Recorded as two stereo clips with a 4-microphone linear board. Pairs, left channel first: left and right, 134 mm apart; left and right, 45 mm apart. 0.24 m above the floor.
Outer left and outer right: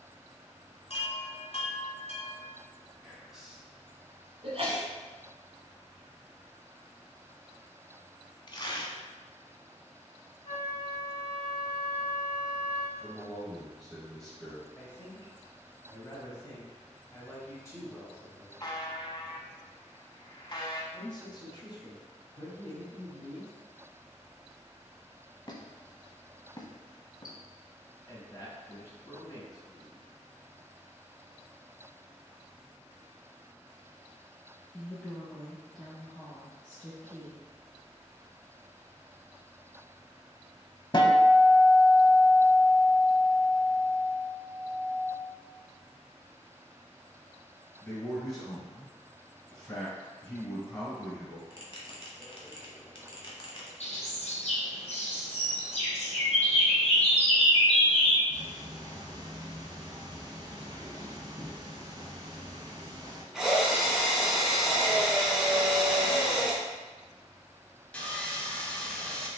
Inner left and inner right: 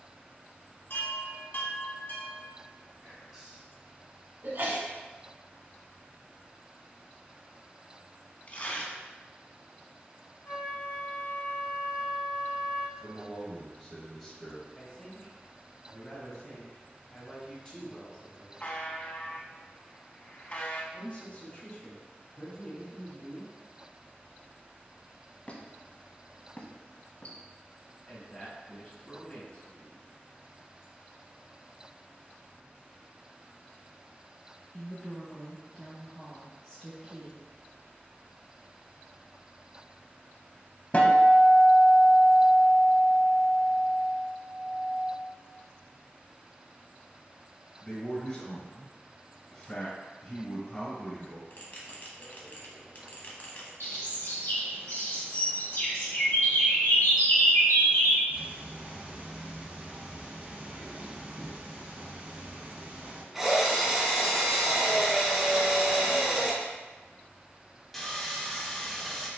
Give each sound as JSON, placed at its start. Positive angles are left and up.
{"t": 0.9, "sound": "a chime", "side_deg": 55, "distance_m": 0.8}
{"t": 3.0, "sound": "whispering", "side_deg": -5, "distance_m": 1.6}
{"t": 4.4, "sound": "a sneeze", "side_deg": -50, "distance_m": 1.6}
{"t": 8.5, "sound": "tearing paper", "side_deg": 40, "distance_m": 0.6}
{"t": 10.4, "sound": "a flute", "side_deg": 45, "distance_m": 1.2}
{"t": 13.0, "sound": "a man speaking", "side_deg": 5, "distance_m": 1.1}
{"t": 14.8, "sound": "a man speaking", "side_deg": 25, "distance_m": 1.4}
{"t": 18.6, "sound": "a buzzer", "side_deg": 35, "distance_m": 0.6}
{"t": 20.9, "sound": "a man speaking", "side_deg": 35, "distance_m": 1.2}
{"t": 25.5, "sound": "a squeak", "side_deg": 35, "distance_m": 0.6}
{"t": 28.1, "sound": "a man speaking", "side_deg": 30, "distance_m": 1.6}
{"t": 34.7, "sound": "a woman speaking", "side_deg": 5, "distance_m": 1.5}
{"t": 40.9, "sound": "a guitar", "side_deg": 35, "distance_m": 0.5}
{"t": 47.8, "sound": "a man speaking", "side_deg": 25, "distance_m": 1.7}
{"t": 51.5, "sound": "a bell", "side_deg": 45, "distance_m": 1.1}
{"t": 53.8, "sound": "a bird", "side_deg": 60, "distance_m": 1.7}
{"t": 58.3, "sound": "ticking", "side_deg": -35, "distance_m": 0.9}
{"t": 63.3, "sound": "a drill", "side_deg": -5, "distance_m": 1.2}
{"t": 67.9, "sound": "sawing", "side_deg": 10, "distance_m": 0.7}